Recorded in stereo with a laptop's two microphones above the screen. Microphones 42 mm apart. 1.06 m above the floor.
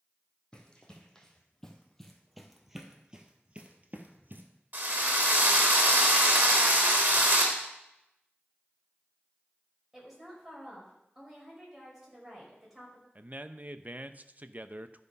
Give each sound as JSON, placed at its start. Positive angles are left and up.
{"t": 0.5, "sound": "running footsteps", "side_deg": 20, "distance_m": 3.0}
{"t": 4.7, "sound": "a drill", "side_deg": -40, "distance_m": 3.0}
{"t": 9.9, "sound": "a woman speaking", "side_deg": -5, "distance_m": 5.5}
{"t": 13.2, "sound": "a man speaking", "side_deg": -35, "distance_m": 0.6}